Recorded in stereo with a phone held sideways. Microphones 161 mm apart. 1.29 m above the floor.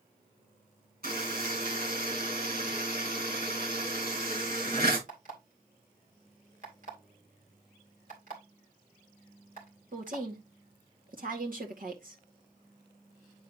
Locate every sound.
1.0 s a buzzer: 70° right (ahead or behind), 7.5 m
5.1 s an alarm clock: 55° right (ahead or behind), 3.5 m
9.9 s a woman speaking: 60° right (ahead or behind), 2.0 m